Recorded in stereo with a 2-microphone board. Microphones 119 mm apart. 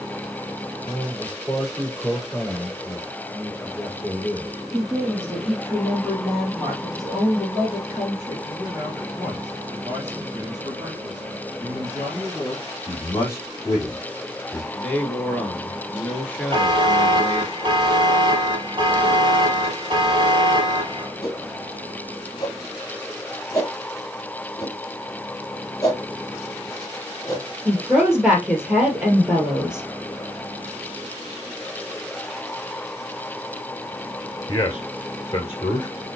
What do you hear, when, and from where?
0.9 s a man speaking: 15° left (ahead or behind), 3 m
4.7 s a woman speaking: 5° left (ahead or behind), 2.5 m
8.5 s a man speaking: 25° right (ahead or behind), 2.5 m
12.9 s a man speaking: 25° left (ahead or behind), 3 m
14.7 s a man speaking: 15° left (ahead or behind), 1.8 m
16.5 s a buzzer: 40° right (ahead or behind), 1.0 m
21.2 s a whoosh: 30° left (ahead or behind), 1.2 m
27.6 s a woman speaking: 5° right (ahead or behind), 2.5 m
34.5 s a man speaking: 30° left (ahead or behind), 1.2 m